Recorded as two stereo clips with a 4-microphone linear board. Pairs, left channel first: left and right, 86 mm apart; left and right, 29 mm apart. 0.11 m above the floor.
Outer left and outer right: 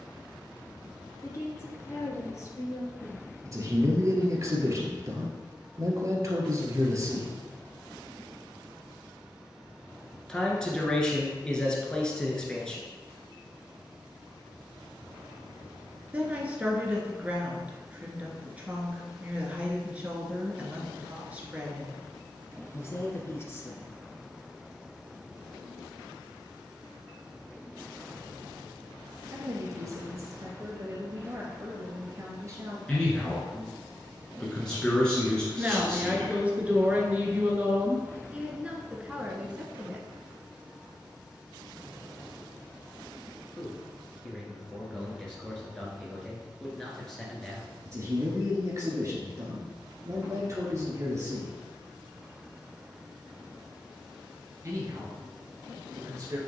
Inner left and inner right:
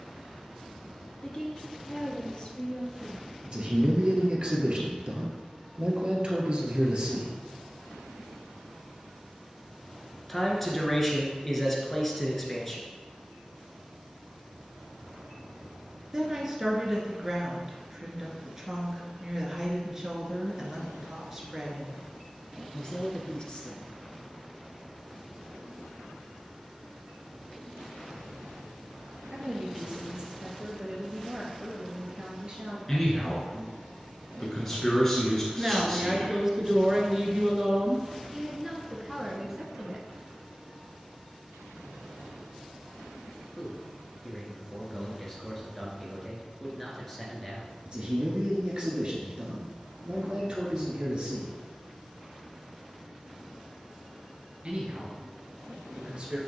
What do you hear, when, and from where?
1.2 s a woman speaking: 40° left (ahead or behind), 1.7 m
3.5 s a man speaking: 40° right (ahead or behind), 1.6 m
10.3 s a man speaking: 10° left (ahead or behind), 1.4 m
16.1 s a woman speaking: 15° right (ahead or behind), 1.4 m
22.7 s a man speaking: 30° left (ahead or behind), 1.3 m
29.3 s a woman speaking: 40° right (ahead or behind), 2 m
32.9 s a man speaking: 10° left (ahead or behind), 1.8 m
35.6 s a woman speaking: 20° right (ahead or behind), 1.3 m
38.3 s a woman speaking: 15° right (ahead or behind), 1.1 m
43.6 s a man speaking: 5° left (ahead or behind), 1.9 m
47.9 s a man speaking: 40° right (ahead or behind), 1.7 m
54.6 s a man speaking: 40° right (ahead or behind), 1.5 m